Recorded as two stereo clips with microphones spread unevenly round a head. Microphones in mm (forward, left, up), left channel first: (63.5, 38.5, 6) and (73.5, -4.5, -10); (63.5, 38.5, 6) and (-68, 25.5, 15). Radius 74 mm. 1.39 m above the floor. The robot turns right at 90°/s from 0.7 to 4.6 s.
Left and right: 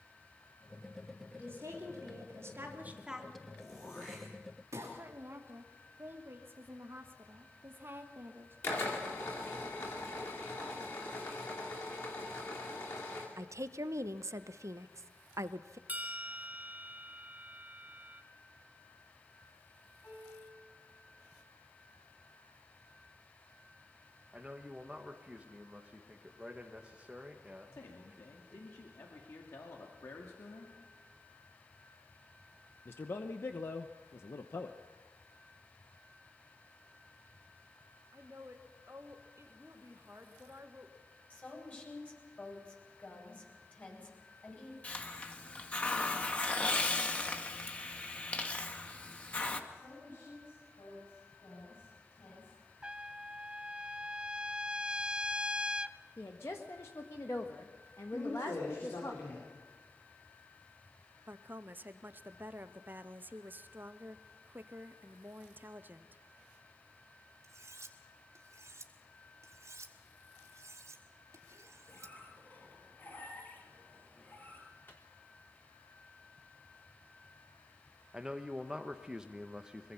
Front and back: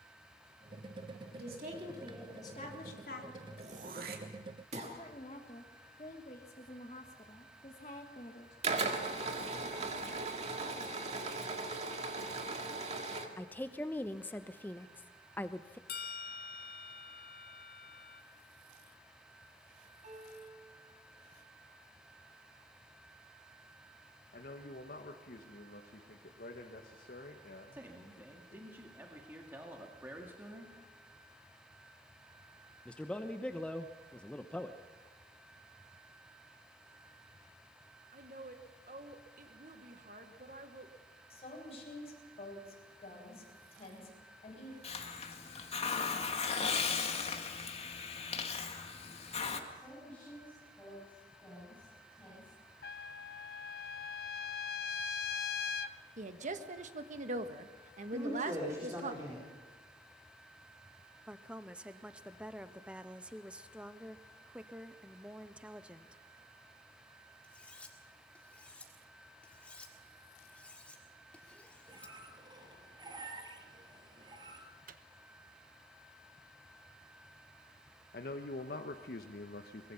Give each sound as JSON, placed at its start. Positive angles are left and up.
{"t": 1.4, "sound": "a woman speaking", "azimuth_deg": -160, "distance_m": 3.5}
{"t": 3.6, "sound": "throat clearing", "azimuth_deg": 140, "distance_m": 2.5}
{"t": 4.9, "sound": "a woman speaking", "azimuth_deg": -45, "distance_m": 1.3}
{"t": 8.6, "sound": "a drill", "azimuth_deg": 150, "distance_m": 2.0}
{"t": 13.4, "sound": "a woman speaking", "azimuth_deg": -75, "distance_m": 0.7}
{"t": 15.9, "sound": "a bell", "azimuth_deg": -25, "distance_m": 2.0}
{"t": 20.0, "sound": "a piano", "azimuth_deg": 160, "distance_m": 6.0}
{"t": 24.3, "sound": "a man speaking", "azimuth_deg": -10, "distance_m": 1.8}
{"t": 27.7, "sound": "a man speaking", "azimuth_deg": 115, "distance_m": 2.0}
{"t": 32.9, "sound": "a man speaking", "azimuth_deg": 90, "distance_m": 0.9}
{"t": 38.1, "sound": "a woman speaking", "azimuth_deg": -135, "distance_m": 1.5}
{"t": 41.3, "sound": "a woman speaking", "azimuth_deg": 50, "distance_m": 9.5}
{"t": 44.8, "sound": "a hiss", "azimuth_deg": 45, "distance_m": 2.0}
{"t": 49.7, "sound": "a woman speaking", "azimuth_deg": 85, "distance_m": 8.0}
{"t": 52.8, "sound": "a trumpet", "azimuth_deg": -5, "distance_m": 0.8}
{"t": 56.2, "sound": "a woman speaking", "azimuth_deg": 155, "distance_m": 1.5}
{"t": 58.1, "sound": "a man speaking", "azimuth_deg": 120, "distance_m": 4.5}
{"t": 61.3, "sound": "a woman speaking", "azimuth_deg": -90, "distance_m": 0.6}
{"t": 67.4, "sound": "cutlery clinking", "azimuth_deg": -80, "distance_m": 1.6}
{"t": 71.9, "sound": "a squeak", "azimuth_deg": 135, "distance_m": 3.0}
{"t": 74.9, "sound": "a microwave", "azimuth_deg": 170, "distance_m": 1.1}
{"t": 78.1, "sound": "a man speaking", "azimuth_deg": 5, "distance_m": 1.0}